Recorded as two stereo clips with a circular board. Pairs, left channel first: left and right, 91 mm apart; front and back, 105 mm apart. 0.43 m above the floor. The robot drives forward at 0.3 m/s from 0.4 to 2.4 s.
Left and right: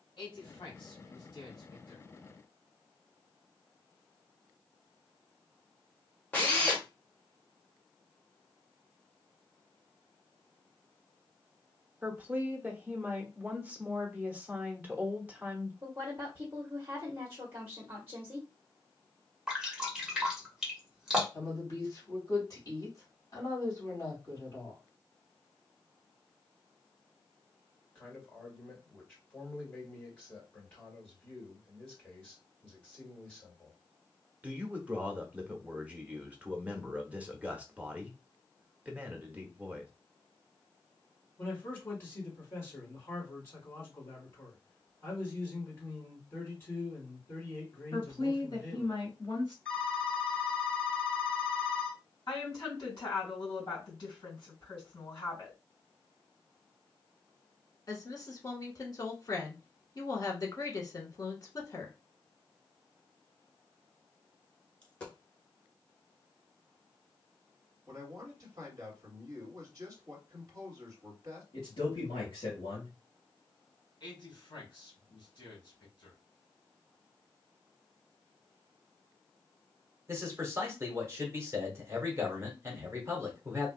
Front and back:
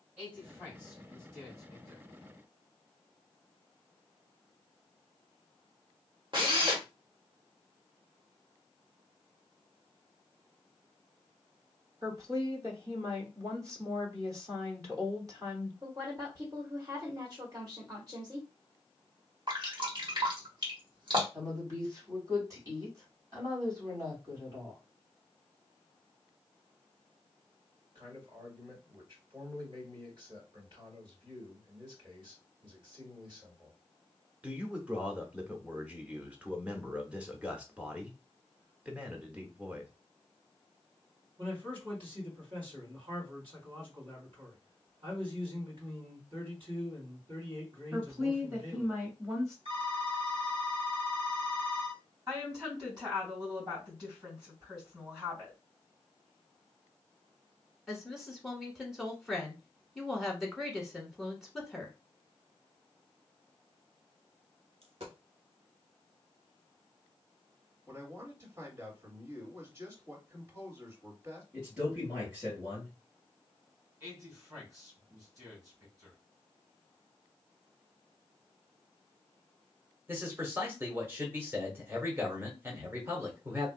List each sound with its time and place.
0.2 s a man speaking: 110° left, 2.5 m; by 2.0 s 120° left, 2.5 m
6.3 s a drill: 160° left, 1.1 m
12.0 s a woman speaking: 145° right, 0.9 m
15.8 s a woman speaking: 145° right, 1.1 m
19.5 s dripping: 170° right, 1.2 m
21.3 s a woman speaking: 130° left, 2.5 m
27.9 s a man speaking: 160° left, 1.9 m
34.4 s a man speaking: 125° right, 0.7 m
41.4 s a man speaking: 150° left, 2.5 m
47.9 s a woman speaking: 125° left, 2 m
49.6 s a phone ringing: 165° left, 2.5 m
52.3 s a woman speaking: 135° left, 2.5 m
57.9 s a woman speaking: 95° left, 1.0 m
64.8 s a dropped coin: 165° left, 1.0 m
67.9 s a man speaking: 125° right, 1.6 m
71.5 s a man speaking: 115° left, 2 m
74.0 s a man speaking: 120° left, 2.5 m
80.1 s a man speaking: 125° right, 1.0 m